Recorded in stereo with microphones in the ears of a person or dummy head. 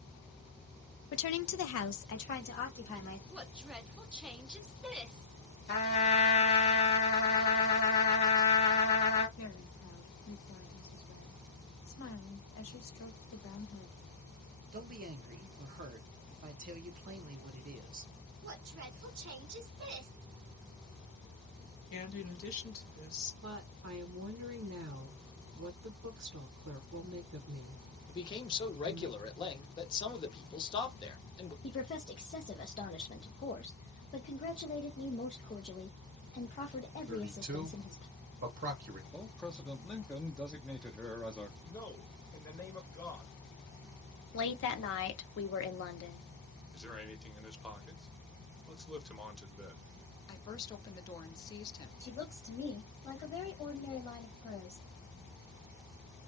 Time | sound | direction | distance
1.1 | a woman speaking | 65° left (ahead or behind) | 0.5 m
3.3 | a woman speaking | 5° right (ahead or behind) | 0.5 m
5.7 | a trumpet | 45° left (ahead or behind) | 1.2 m
9.4 | a woman speaking | 75° left (ahead or behind) | 0.9 m
14.7 | a man speaking | 45° right (ahead or behind) | 0.5 m
18.4 | a woman speaking | 60° right (ahead or behind) | 0.6 m
21.9 | a woman speaking | 45° left (ahead or behind) | 1.3 m
23.4 | a woman speaking | 60° right (ahead or behind) | 0.6 m
28.1 | a man speaking | 25° left (ahead or behind) | 0.7 m
31.6 | a woman speaking | 35° left (ahead or behind) | 0.6 m
37.1 | a man speaking | 50° right (ahead or behind) | 0.7 m
39.1 | a man speaking | centre (ahead or behind) | 0.5 m
41.6 | a man speaking | 25° left (ahead or behind) | 0.9 m
44.3 | a woman speaking | 70° left (ahead or behind) | 0.8 m
46.7 | a man speaking | centre (ahead or behind) | 0.9 m
50.3 | a woman speaking | 20° left (ahead or behind) | 0.5 m
52.0 | a woman speaking | 30° left (ahead or behind) | 1.3 m